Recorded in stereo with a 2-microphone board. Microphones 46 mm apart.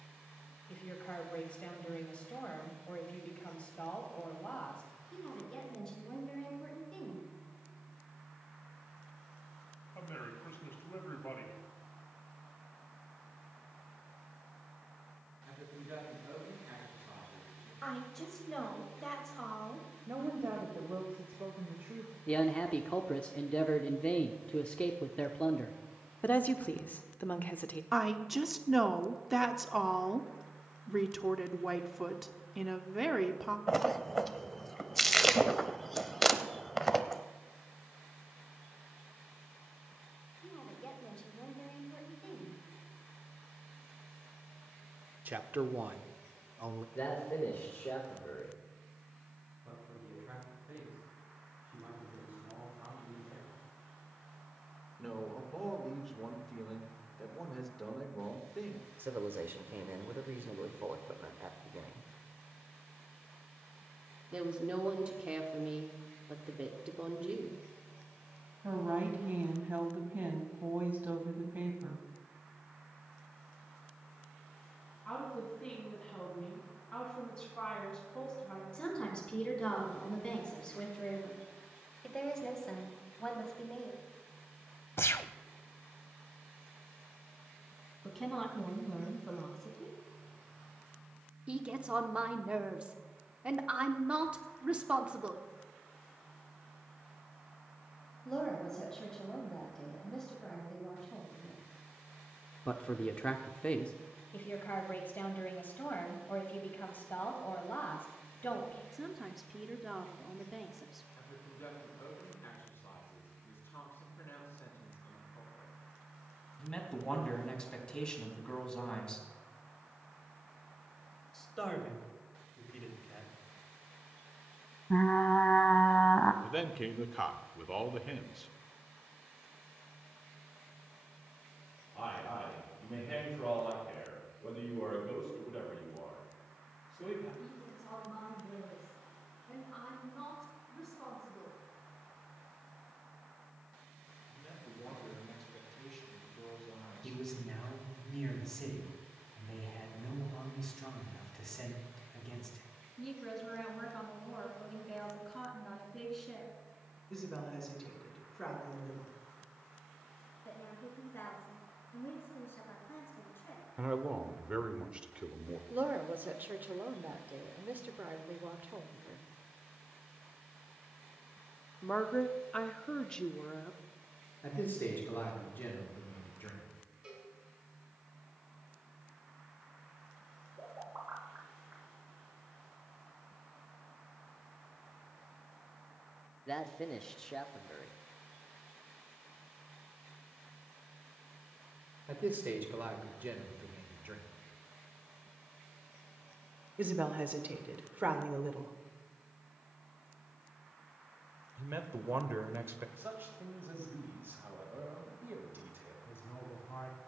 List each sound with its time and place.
0.7 s a woman speaking: 30° left (ahead or behind), 3 m
5.1 s a woman speaking: 15° left (ahead or behind), 6.5 m
9.9 s a man speaking: 65° left (ahead or behind), 3 m
15.4 s a woman speaking: 50° right (ahead or behind), 5.5 m
17.8 s a woman speaking: 10° left (ahead or behind), 2 m
20.1 s a woman speaking: 60° right (ahead or behind), 1.7 m
22.3 s a man speaking: 30° left (ahead or behind), 0.8 m
26.2 s a woman speaking: 40° left (ahead or behind), 0.9 m
27.9 s a woman speaking: 5° right (ahead or behind), 1.0 m
33.7 s a splash: 5° left (ahead or behind), 0.7 m
40.4 s a woman speaking: 25° left (ahead or behind), 3 m
45.2 s a man speaking: 40° right (ahead or behind), 0.9 m
47.0 s a man speaking: 50° left (ahead or behind), 1.9 m
49.6 s a man speaking: 45° right (ahead or behind), 8 m
55.0 s a man speaking: 5° left (ahead or behind), 1.9 m
59.0 s a man speaking: 55° right (ahead or behind), 1.5 m
64.3 s a woman speaking: 25° right (ahead or behind), 1.2 m
68.6 s a woman speaking: 45° right (ahead or behind), 2.5 m
75.0 s a woman speaking: 20° left (ahead or behind), 4 m
78.7 s a woman speaking: 20° left (ahead or behind), 5 m
82.0 s a woman speaking: 15° left (ahead or behind), 3.5 m
85.0 s a gunshot: 70° left (ahead or behind), 0.6 m
88.0 s a woman speaking: 5° left (ahead or behind), 3.5 m
91.5 s a woman speaking: 25° right (ahead or behind), 1.2 m
98.2 s a woman speaking: 15° left (ahead or behind), 2.5 m
102.7 s a man speaking: 30° left (ahead or behind), 0.9 m
104.3 s a woman speaking: 50° left (ahead or behind), 3 m
108.9 s a woman speaking: 5° right (ahead or behind), 0.9 m
111.2 s a woman speaking: 65° left (ahead or behind), 5.5 m
116.6 s a man speaking: 20° left (ahead or behind), 3 m
121.3 s a man speaking: 10° left (ahead or behind), 3 m
124.9 s frying: 30° left (ahead or behind), 0.8 m
126.4 s a man speaking: centre (ahead or behind), 0.9 m
131.9 s a man speaking: centre (ahead or behind), 7.5 m
137.4 s a woman speaking: 5° left (ahead or behind), 5 m
144.3 s a man speaking: 5° left (ahead or behind), 7 m
147.0 s a man speaking: 10° left (ahead or behind), 4.5 m
153.0 s a woman speaking: 5° left (ahead or behind), 5 m
157.1 s a woman speaking: 10° left (ahead or behind), 5.5 m
160.4 s a woman speaking: 65° left (ahead or behind), 5.5 m
163.8 s a man speaking: 25° right (ahead or behind), 1.2 m
165.7 s a woman speaking: 45° right (ahead or behind), 1.2 m
171.8 s a woman speaking: 20° left (ahead or behind), 0.8 m
174.4 s a man speaking: 50° left (ahead or behind), 6 m
177.0 s a cowbell: 25° right (ahead or behind), 5 m
180.6 s a pop: 50° right (ahead or behind), 4.5 m
186.5 s a man speaking: 15° left (ahead or behind), 0.8 m
192.1 s a man speaking: 50° right (ahead or behind), 2 m
196.8 s a woman speaking: 40° right (ahead or behind), 1.5 m
201.6 s a man speaking: 65° right (ahead or behind), 1.5 m
203.0 s a man speaking: 55° right (ahead or behind), 2.5 m
206.1 s a man speaking: 65° left (ahead or behind), 5 m